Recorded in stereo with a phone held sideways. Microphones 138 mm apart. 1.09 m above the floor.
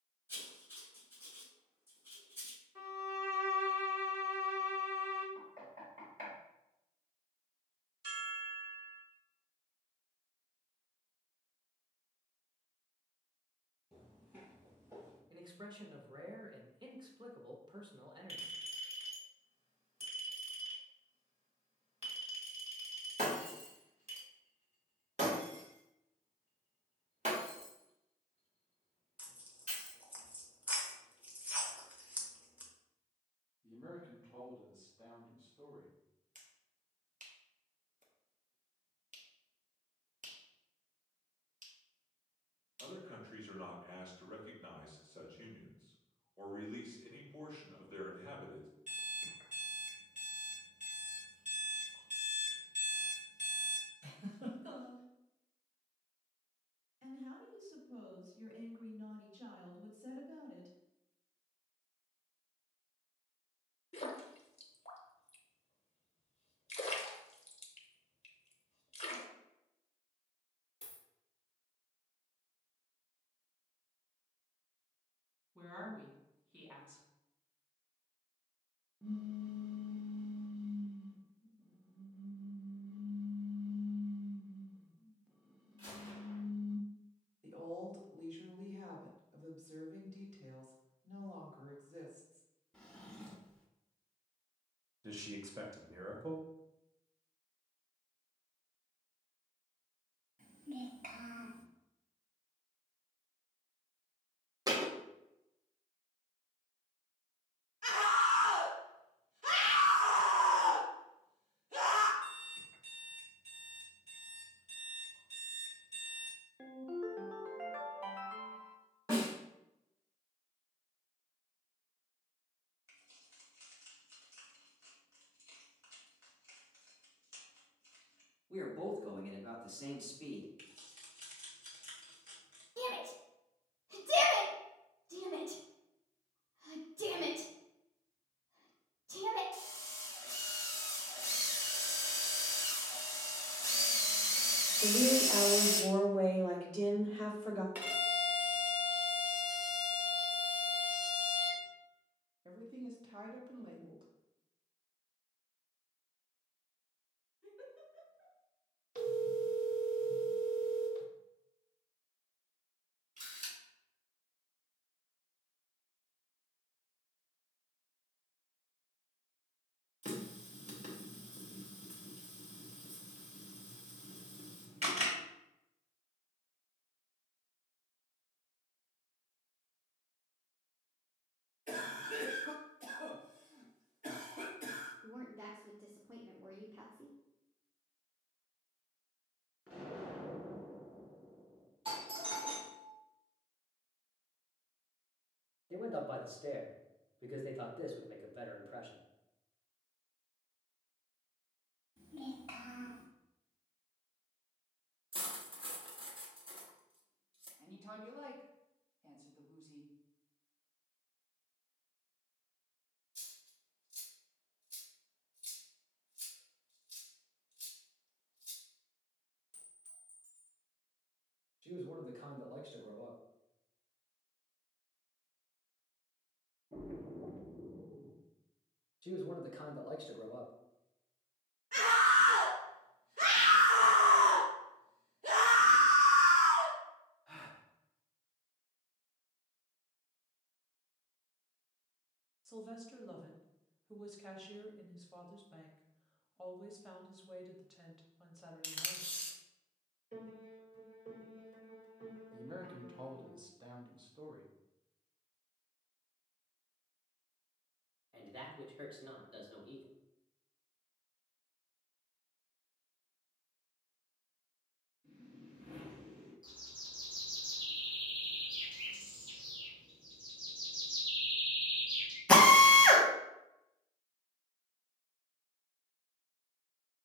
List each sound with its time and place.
0.3 s writing: 15° right (ahead or behind), 1.5 m
2.8 s a violin: 20° right (ahead or behind), 1.0 m
5.3 s knocking: 70° right (ahead or behind), 2.0 m
8.0 s a chime: 35° right (ahead or behind), 2.0 m
13.9 s footsteps: 10° right (ahead or behind), 2 m; by 15.2 s 20° right (ahead or behind), 1.6 m
15.3 s a man speaking: 35° right (ahead or behind), 0.8 m
18.3 s a clink: 50° right (ahead or behind), 1.5 m
23.2 s breaking glass: 60° right (ahead or behind), 1.4 m
29.2 s tearing paper: 10° right (ahead or behind), 0.8 m
33.6 s a man speaking: 25° right (ahead or behind), 1.6 m
36.4 s a finger snap: 70° right (ahead or behind), 0.7 m
42.8 s a man speaking: 30° right (ahead or behind), 1.8 m
48.9 s an alarm clock: 60° right (ahead or behind), 1.3 m
54.0 s a giggle: 70° right (ahead or behind), 1.6 m
57.0 s a woman speaking: 60° right (ahead or behind), 1.4 m
63.9 s a splash: 50° left (ahead or behind), 0.6 m
70.8 s a dropped coin: 55° right (ahead or behind), 1.8 m
75.5 s a woman speaking: 15° right (ahead or behind), 1.9 m
79.0 s a pop: 5° right (ahead or behind), 0.6 m
85.8 s a gunshot: 35° right (ahead or behind), 1.8 m
87.4 s a woman speaking: 60° right (ahead or behind), 1.3 m
92.7 s a drawer: 5° left (ahead or behind), 0.6 m
95.0 s a man speaking: 25° right (ahead or behind), 0.9 m
100.4 s a child speaking: 80° right, 0.8 m
104.7 s a thud: 30° right (ahead or behind), 0.6 m
107.8 s a scream: 70° right (ahead or behind), 1.3 m
112.2 s an alarm clock: 55° right (ahead or behind), 2 m
116.6 s a ringtone: 15° right (ahead or behind), 0.6 m
119.1 s a snare drum: 30° right (ahead or behind), 2 m
122.9 s keys jangling: 20° right (ahead or behind), 1.7 m
128.5 s a man speaking: 65° right (ahead or behind), 1.9 m
130.6 s keys jangling: 75° right (ahead or behind), 1.3 m
132.8 s a shout: 20° right (ahead or behind), 1.3 m
139.5 s a drill: 20° left (ahead or behind), 0.8 m
144.8 s a woman speaking: 55° right (ahead or behind), 1.9 m
147.8 s a violin: 10° right (ahead or behind), 0.7 m
152.4 s a woman speaking: 35° right (ahead or behind), 0.6 m
157.4 s a giggle: 10° right (ahead or behind), 1.8 m
158.9 s a phone ringing: 80° right, 1.3 m
163.2 s a camera shutter: 65° right (ahead or behind), 1.8 m
170.0 s a running tap: 65° right (ahead or behind), 0.8 m
174.8 s a camera shutter: 50° right (ahead or behind), 1.4 m
181.7 s a cough: 75° right (ahead or behind), 1.2 m
185.0 s a woman speaking: 20° right (ahead or behind), 0.5 m
189.7 s an explosion: 10° right (ahead or behind), 1.8 m
191.8 s a doorbell: 40° right (ahead or behind), 0.9 m
195.7 s a man speaking: 45° right (ahead or behind), 1.0 m
202.0 s a child speaking: 40° right (ahead or behind), 1.3 m
205.1 s cutlery clinking: 40° right (ahead or behind), 0.7 m
207.6 s a woman speaking: 25° right (ahead or behind), 2 m
213.2 s a dropped coin: 60° right (ahead or behind), 1.4 m
219.5 s a clink: 60° right (ahead or behind), 2.0 m
221.6 s a man speaking: 75° right (ahead or behind), 1.6 m
226.7 s a splash: 55° right (ahead or behind), 1.2 m
229.0 s a man speaking: 35° left (ahead or behind), 0.8 m
231.7 s a scream: 80° right, 0.9 m
237.3 s a gasp: 5° left (ahead or behind), 0.6 m
242.4 s a woman speaking: centre (ahead or behind), 0.7 m
248.6 s tape being pulled: 10° left (ahead or behind), 0.6 m
250.1 s a piano: 90° right, 1.5 m
252.3 s a man speaking: 35° right (ahead or behind), 0.6 m
258.1 s a man speaking: 40° right (ahead or behind), 1.3 m
265.0 s a whoosh: 75° right (ahead or behind), 1.5 m
266.4 s a bird: 35° right (ahead or behind), 1.2 m
272.3 s a drill: 10° left (ahead or behind), 0.8 m